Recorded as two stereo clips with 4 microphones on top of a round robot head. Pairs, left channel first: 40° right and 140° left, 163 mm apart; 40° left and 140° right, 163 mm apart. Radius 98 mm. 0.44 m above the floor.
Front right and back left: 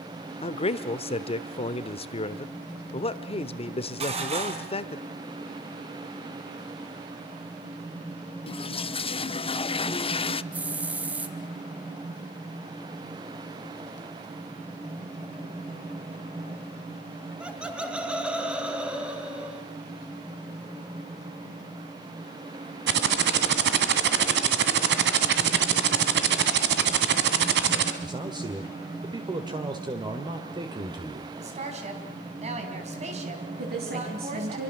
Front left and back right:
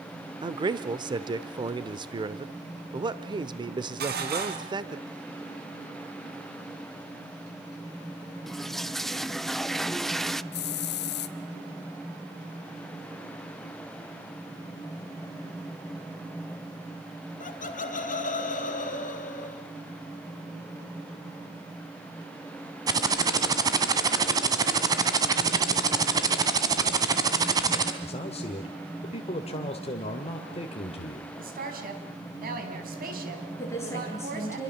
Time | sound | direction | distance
0.4 | a man speaking | 85° right | 1.1 m
4.0 | dishes clattering | 165° right | 3.5 m
8.5 | a toilet flushing | 50° right | 0.6 m
10.5 | a hiss | 60° left | 1.0 m
17.4 | laughter | 60° left | 2.5 m
22.9 | typing on a keyboard | 150° left | 2.0 m
28.0 | a man speaking | 80° left | 2.0 m
31.4 | a woman speaking | 170° right | 4.5 m
33.6 | a woman speaking | 115° left | 8.5 m